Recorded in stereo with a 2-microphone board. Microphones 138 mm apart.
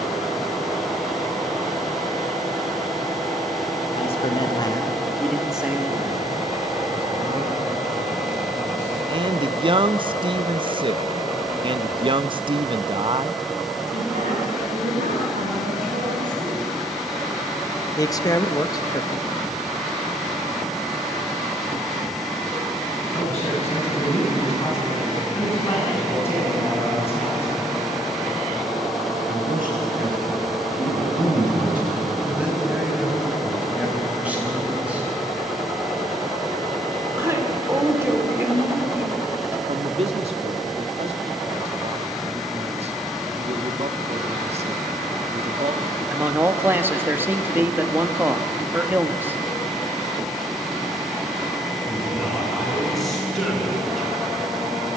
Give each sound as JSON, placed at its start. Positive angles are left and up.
{"t": 4.0, "sound": "a man speaking", "side_deg": 45, "distance_m": 2.5}
{"t": 9.1, "sound": "a man speaking", "side_deg": -35, "distance_m": 0.5}
{"t": 13.9, "sound": "a woman speaking", "side_deg": -75, "distance_m": 7.5}
{"t": 18.0, "sound": "a man speaking", "side_deg": 25, "distance_m": 0.9}
{"t": 23.0, "sound": "a man speaking", "side_deg": 15, "distance_m": 8.5}
{"t": 29.3, "sound": "a man speaking", "side_deg": -80, "distance_m": 7.5}
{"t": 32.2, "sound": "a man speaking", "side_deg": -10, "distance_m": 5.5}
{"t": 37.2, "sound": "a woman speaking", "side_deg": -20, "distance_m": 2.5}
{"t": 39.7, "sound": "a man speaking", "side_deg": -50, "distance_m": 1.5}
{"t": 46.1, "sound": "a man speaking", "side_deg": -15, "distance_m": 1.2}
{"t": 51.9, "sound": "a man speaking", "side_deg": 0, "distance_m": 7.5}